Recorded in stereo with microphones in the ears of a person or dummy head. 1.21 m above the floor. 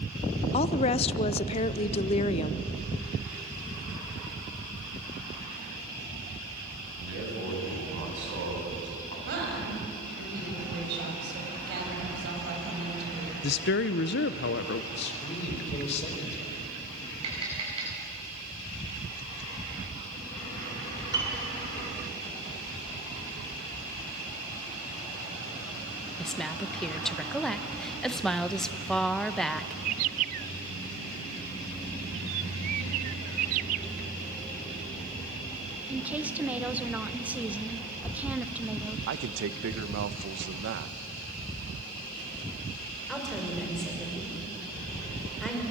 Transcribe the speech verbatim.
All the rest was apparently delirium. This very reserve, however, was really close second. Miss Mapp appeared to recollect and smiled as far back. In case tomatoes are not in season, a can of tomatoes. I can take bigger mouthfuls than that. I'll tell you that in a second. I'm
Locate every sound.
0.5 s a woman speaking: 35° left (ahead or behind), 0.6 m
7.0 s a man speaking: 75° right (ahead or behind), 10 m
9.2 s a woman speaking: 65° right (ahead or behind), 7.5 m
13.4 s a woman speaking: 55° left (ahead or behind), 0.6 m
14.9 s a man speaking: 40° left (ahead or behind), 5 m
17.2 s tapping: 30° right (ahead or behind), 7.5 m
21.1 s a piano: 25° right (ahead or behind), 6 m
26.2 s a woman speaking: centre (ahead or behind), 0.8 m
29.9 s a bird: 50° right (ahead or behind), 0.6 m
35.9 s a woman speaking: 10° right (ahead or behind), 0.9 m
39.1 s a man speaking: 70° right (ahead or behind), 0.8 m
43.1 s a woman speaking: centre (ahead or behind), 5 m